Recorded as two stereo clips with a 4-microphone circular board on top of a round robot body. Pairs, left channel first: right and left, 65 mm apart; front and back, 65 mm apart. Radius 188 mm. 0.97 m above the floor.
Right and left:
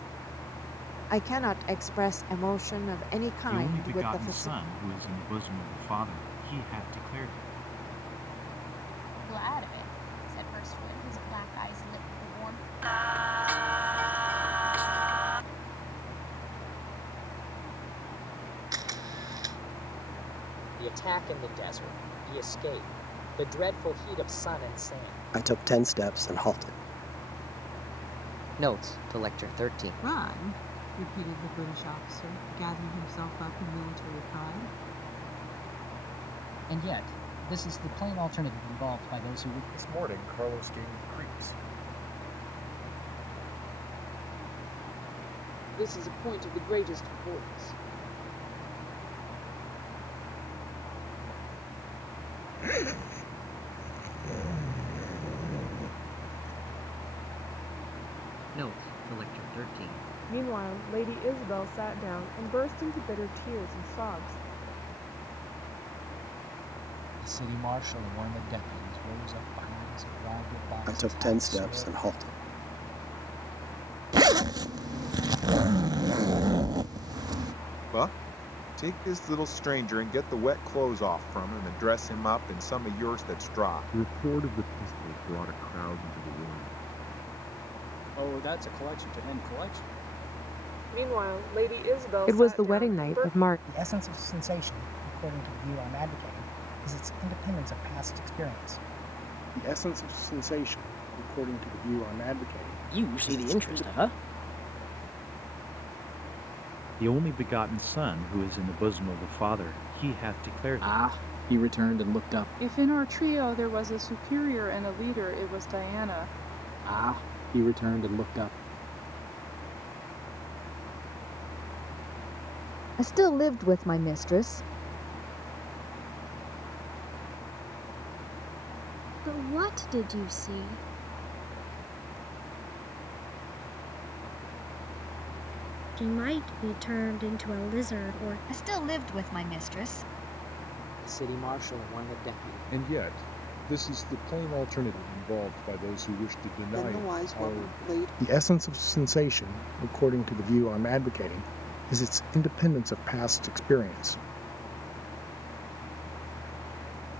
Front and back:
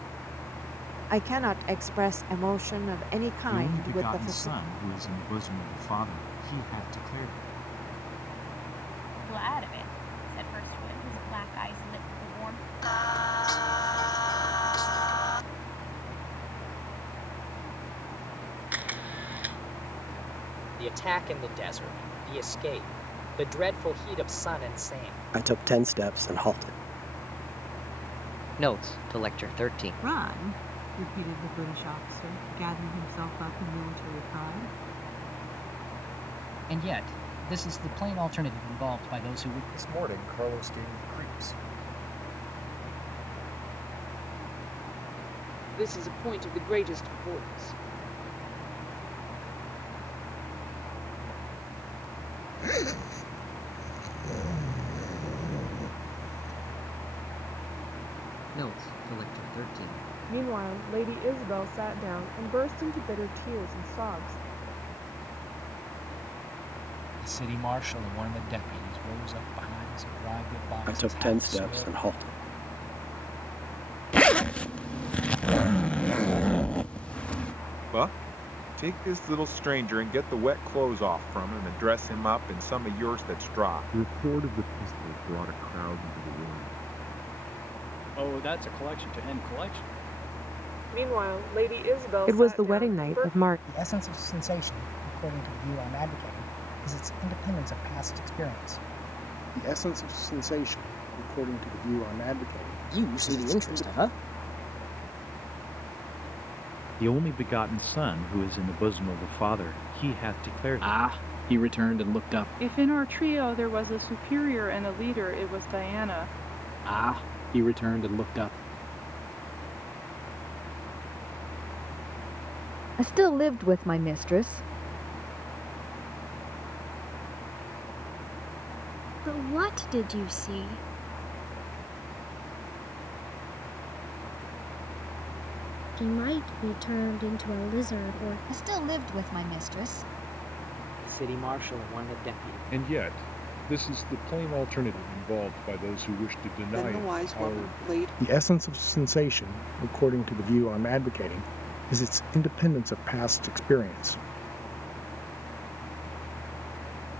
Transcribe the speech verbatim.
I cannot express emotion of any The only kind with the begotten physical. Son, who is in the bosom of the Father, he hath declared it. I'm glad of it, said Ursula, his black eyes lit with a warmth. The attack in the desert, the escape, the dreadful heat of sun and sand. I took ten steps and halted. Notes to Lecture thirteen. Run, repeated the British officer, gathering himself up in military pride. And yet, this is the plain alternative involved by those who would... This morning, Carlos gave me the creeps. This is a point of the greatest importance. Notes for Lecture thirteen. Meanwhile, Lady Isabel sat down and burst into bitter tears and sobs. The city marshal and one of the deputies rose up behind us and dried their bodies. I took ten steps and halted. Buck, take this little stranger and get the wet clothes off from him and dress him up in some of yours that's dry. The report of the pistols brought a crowd into the room. Oh, that's a collection-to-end collection. Meanwhile, Lady Isabel It was the wedding night of Mark. The essence of sensation, according to the view I'm advocating, is its independence of past experience. The essence of sensation, according to the view I'm advocating. You see the interest of her? The only begotten Son, who is in the bosom of the Father, he hath declared it. Ah, he returned and looked up. If in our trio there was a superior and a leader, it was Diana. Ah, he returned and looked up. I still lived with my mistress. But what did you see? He might be turned into a lizard or... I still lived with my mistress. The city marshal and one of the deputies. And yet, this is the plain alternative involved by those who wish to deny then the wise our... woman laid... The essence of sensation, according to the view I'm advocating, is its independence of past experience.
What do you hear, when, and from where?
1.1 s a woman speaking: 130° right
3.5 s a man speaking: 25° left
9.2 s a woman speaking: 60° right
12.8 s singing: 25° left
18.7 s a camera shutter: 115° left
20.8 s a man speaking: 95° right
25.3 s a man speaking: 130° right
28.6 s a man speaking: 75° left
30.0 s a woman speaking: 120° right
36.7 s a man speaking: 95° right
39.7 s a man speaking: 140° left
45.8 s a woman speaking: 85° right
52.6 s a zipper: 40° right
58.5 s a man speaking: 25° left
60.3 s a woman speaking: 135° right
67.2 s a man speaking: 90° left
70.9 s a man speaking: 120° left
74.1 s a zipper: 75° left
77.9 s a man speaking: 120° right
83.9 s a man speaking: 135° right
88.2 s a man speaking: 70° right
90.9 s a woman speaking: 125° left
92.3 s a woman speaking: 130° right
93.7 s a man speaking: 45° left
99.5 s a man speaking: 40° right
102.9 s a man speaking: 30° right
107.0 s a man speaking: 50° left
110.8 s a man speaking: 105° left
112.6 s a woman speaking: 115° left
116.8 s a man speaking: 90° left
123.0 s a woman speaking: 110° right
129.2 s a woman speaking: 100° left
136.0 s a woman speaking: 5° right
138.5 s a woman speaking: 170° right
141.0 s a man speaking: 115° right
142.7 s a man speaking: 70° right
146.8 s a woman speaking: 100° right
148.2 s a man speaking: 50° right